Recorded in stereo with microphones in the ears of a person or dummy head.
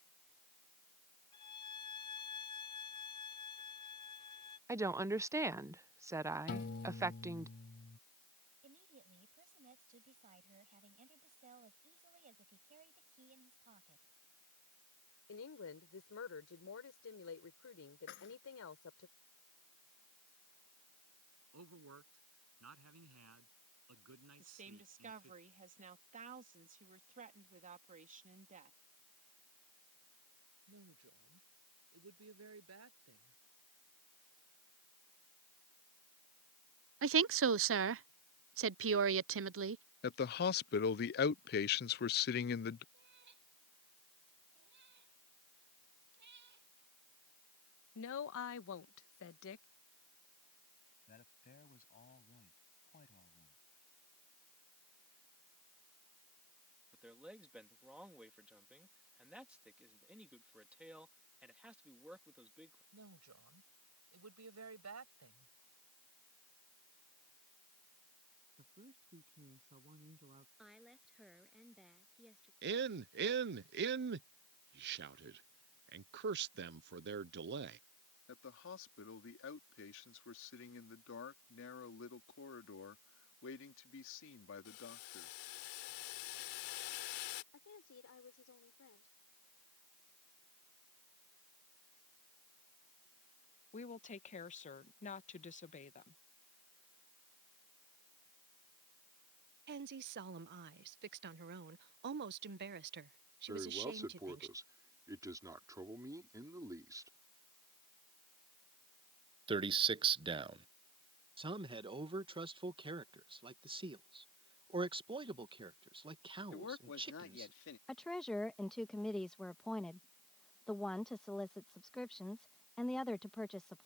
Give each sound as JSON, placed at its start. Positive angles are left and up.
{"t": 1.3, "sound": "a violin", "side_deg": 25}
{"t": 4.7, "sound": "a woman speaking", "side_deg": -10}
{"t": 6.5, "sound": "a piano", "side_deg": 55}
{"t": 8.6, "sound": "a woman speaking", "side_deg": -35}
{"t": 15.3, "sound": "a woman speaking", "side_deg": 70}
{"t": 18.1, "sound": "keys jangling", "side_deg": 60}
{"t": 21.5, "sound": "a man speaking", "side_deg": -75}
{"t": 24.4, "sound": "a woman speaking", "side_deg": -35}
{"t": 30.7, "sound": "a woman speaking", "side_deg": -85}
{"t": 37.0, "sound": "a woman speaking", "side_deg": -60}
{"t": 40.0, "sound": "a man speaking", "side_deg": 50}
{"t": 42.9, "sound": "a cat meowing", "side_deg": -50}
{"t": 48.0, "sound": "a woman speaking", "side_deg": 70}
{"t": 51.1, "sound": "a man speaking", "side_deg": 45}
{"t": 56.9, "sound": "a man speaking", "side_deg": -5}
{"t": 62.9, "sound": "a woman speaking", "side_deg": -80}
{"t": 68.6, "sound": "a man speaking", "side_deg": -30}
{"t": 70.6, "sound": "a woman speaking", "side_deg": 0}
{"t": 72.6, "sound": "a man speaking", "side_deg": -55}
{"t": 78.3, "sound": "a man speaking", "side_deg": 70}
{"t": 84.7, "sound": "boiling", "side_deg": 50}
{"t": 87.5, "sound": "a woman speaking", "side_deg": 75}
{"t": 93.7, "sound": "a woman speaking", "side_deg": 40}
{"t": 99.7, "sound": "a woman speaking", "side_deg": -55}
{"t": 103.5, "sound": "a man speaking", "side_deg": -15}
{"t": 109.5, "sound": "a man speaking", "side_deg": -25}
{"t": 111.4, "sound": "a man speaking", "side_deg": -25}
{"t": 116.5, "sound": "a man speaking", "side_deg": 75}
{"t": 117.9, "sound": "a woman speaking", "side_deg": 5}